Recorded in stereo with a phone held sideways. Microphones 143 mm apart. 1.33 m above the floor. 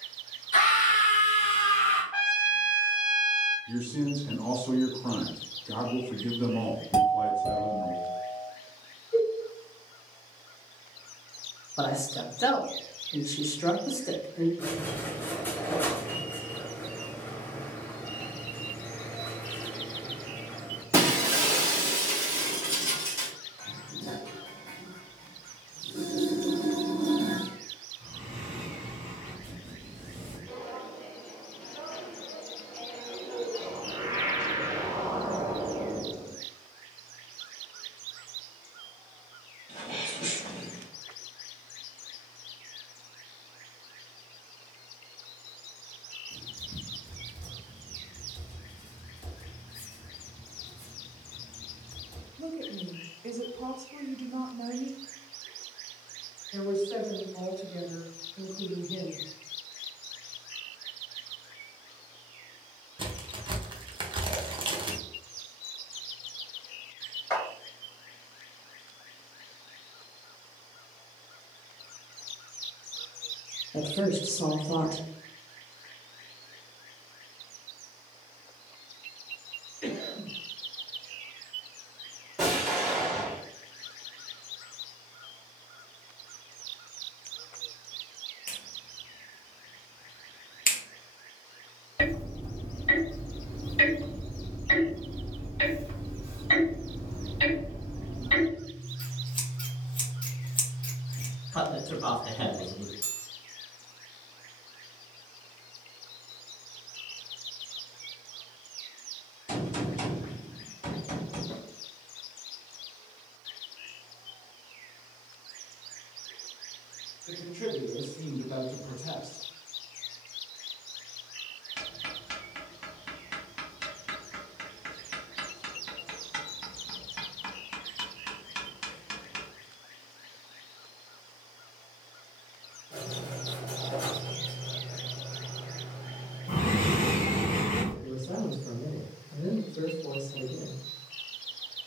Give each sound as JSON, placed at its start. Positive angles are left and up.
{"t": 0.5, "sound": "a scream", "side_deg": 70, "distance_m": 1.1}
{"t": 2.1, "sound": "a trumpet", "side_deg": -10, "distance_m": 0.7}
{"t": 3.7, "sound": "a man speaking", "side_deg": -10, "distance_m": 1.7}
{"t": 6.9, "sound": "a doorbell", "side_deg": 25, "distance_m": 1.0}
{"t": 9.1, "sound": "a cowbell", "side_deg": 5, "distance_m": 0.9}
{"t": 11.8, "sound": "a man speaking", "side_deg": 25, "distance_m": 0.5}
{"t": 14.6, "sound": "a squeak", "side_deg": 15, "distance_m": 0.5}
{"t": 20.9, "sound": "breaking glass", "side_deg": -20, "distance_m": 1.5}
{"t": 23.6, "sound": "dishes clattering", "side_deg": -25, "distance_m": 1.6}
{"t": 28.0, "sound": "breathing", "side_deg": -5, "distance_m": 1.9}
{"t": 30.5, "sound": "footsteps", "side_deg": 0, "distance_m": 1.6}
{"t": 33.6, "sound": "a whoosh", "side_deg": -25, "distance_m": 0.7}
{"t": 39.7, "sound": "a sneeze", "side_deg": 60, "distance_m": 0.8}
{"t": 46.3, "sound": "writing", "side_deg": 50, "distance_m": 1.6}
{"t": 52.4, "sound": "a woman speaking", "side_deg": -55, "distance_m": 0.5}
{"t": 56.5, "sound": "a woman speaking", "side_deg": 0, "distance_m": 1.8}
{"t": 63.0, "sound": "a crack", "side_deg": -35, "distance_m": 0.5}
{"t": 67.3, "sound": "a clap", "side_deg": 20, "distance_m": 1.3}
{"t": 73.7, "sound": "a woman speaking", "side_deg": 45, "distance_m": 0.6}
{"t": 79.8, "sound": "a cough", "side_deg": 5, "distance_m": 1.8}
{"t": 82.4, "sound": "an explosion", "side_deg": 0, "distance_m": 1.5}
{"t": 88.5, "sound": "a clap", "side_deg": 85, "distance_m": 0.6}
{"t": 92.0, "sound": "ticking", "side_deg": 45, "distance_m": 1.7}
{"t": 98.6, "sound": "scissors", "side_deg": 35, "distance_m": 0.9}
{"t": 101.5, "sound": "a man speaking", "side_deg": 5, "distance_m": 2.0}
{"t": 103.0, "sound": "a chime", "side_deg": -15, "distance_m": 1.3}
{"t": 109.5, "sound": "a gunshot", "side_deg": 60, "distance_m": 1.7}
{"t": 111.5, "sound": "a snare drum", "side_deg": 15, "distance_m": 0.9}
{"t": 117.3, "sound": "a man speaking", "side_deg": 75, "distance_m": 1.0}
{"t": 121.8, "sound": "ticking", "side_deg": -5, "distance_m": 0.9}
{"t": 132.9, "sound": "a squeak", "side_deg": -30, "distance_m": 1.2}
{"t": 136.5, "sound": "breathing", "side_deg": 80, "distance_m": 0.6}
{"t": 138.0, "sound": "a man speaking", "side_deg": 55, "distance_m": 1.1}